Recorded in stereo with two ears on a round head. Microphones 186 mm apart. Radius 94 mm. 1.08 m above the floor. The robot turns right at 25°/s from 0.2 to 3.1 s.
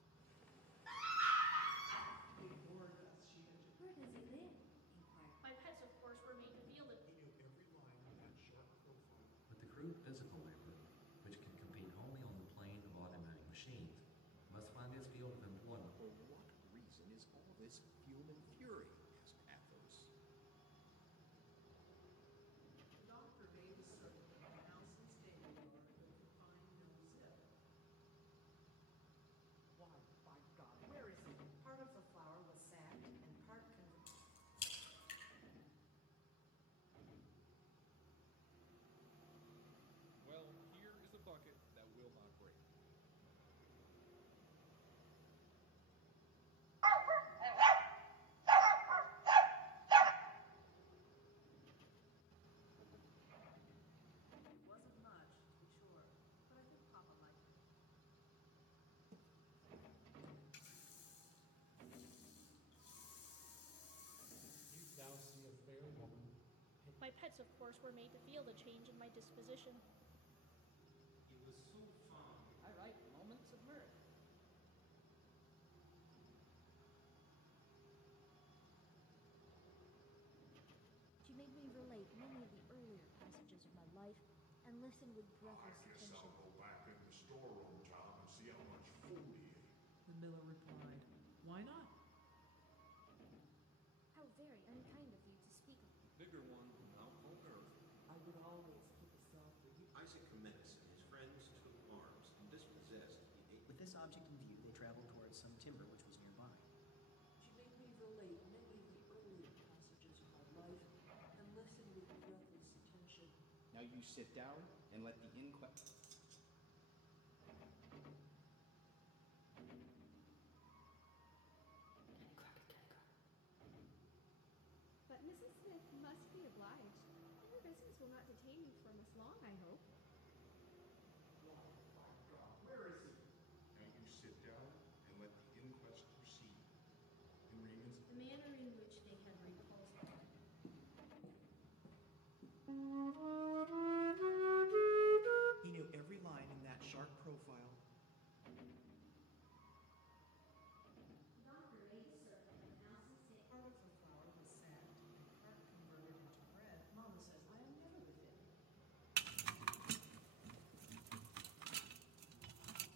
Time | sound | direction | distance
0.9 | a scream | straight behind | 8.5 m
2.4 | a woman speaking | 20° right (ahead or behind) | 8 m
3.8 | a woman speaking | 15° left (ahead or behind) | 2.5 m
5.4 | a woman speaking | 80° right | 3 m
7.1 | a man speaking | 50° left (ahead or behind) | 4 m
9.5 | a man speaking | 70° left (ahead or behind) | 3 m
16.0 | a man speaking | 45° right (ahead or behind) | 1.3 m
23.0 | a woman speaking | 85° right | 5.5 m
29.8 | a man speaking | 10° right (ahead or behind) | 1.9 m
31.6 | a woman speaking | 10° right (ahead or behind) | 4.5 m
34.1 | a crack | 45° left (ahead or behind) | 6 m
40.2 | a man speaking | 35° right (ahead or behind) | 0.7 m
46.8 | a dog barking | 20° right (ahead or behind) | 0.5 m
54.5 | a woman speaking | 70° left (ahead or behind) | 2.5 m
59.1 | footsteps | 35° right (ahead or behind) | 1.3 m
60.5 | a running tap | 55° left (ahead or behind) | 4 m
64.7 | a man speaking | 15° right (ahead or behind) | 5 m
67.0 | a woman speaking | 30° right (ahead or behind) | 0.7 m
71.3 | a man speaking | 60° right (ahead or behind) | 9 m
72.6 | a man speaking | 20° right (ahead or behind) | 1.4 m
81.2 | a woman speaking | 5° left (ahead or behind) | 0.7 m
85.4 | a man speaking | 40° right (ahead or behind) | 4 m
90.1 | a woman speaking | 65° right (ahead or behind) | 1.1 m
94.1 | a woman speaking | 15° right (ahead or behind) | 1.4 m
96.0 | a man speaking | 40° right (ahead or behind) | 2 m
98.1 | a woman speaking | 25° right (ahead or behind) | 1.4 m
99.9 | a man speaking | 75° right (ahead or behind) | 3.5 m
103.7 | a man speaking | 85° left | 1.6 m
107.4 | a woman speaking | 10° left (ahead or behind) | 3.5 m
113.7 | a man speaking | 25° right (ahead or behind) | 1.7 m
115.8 | cutlery clinking | 40° right (ahead or behind) | 1.4 m
122.2 | whispering | 30° left (ahead or behind) | 4 m
125.1 | a woman speaking | 55° left (ahead or behind) | 0.7 m
131.4 | a man speaking | 85° right | 9 m
133.7 | a man speaking | 60° left (ahead or behind) | 4 m
138.1 | a woman speaking | 50° left (ahead or behind) | 2 m
140.0 | footsteps | 30° left (ahead or behind) | 3.5 m
142.7 | a flute | 25° right (ahead or behind) | 0.7 m
145.6 | a man speaking | 45° right (ahead or behind) | 1.5 m
151.4 | a woman speaking | 65° right (ahead or behind) | 10 m
153.5 | a woman speaking | 50° left (ahead or behind) | 4 m
156.9 | a woman speaking | 80° right | 5.5 m
159.2 | a rattle | 50° right (ahead or behind) | 0.6 m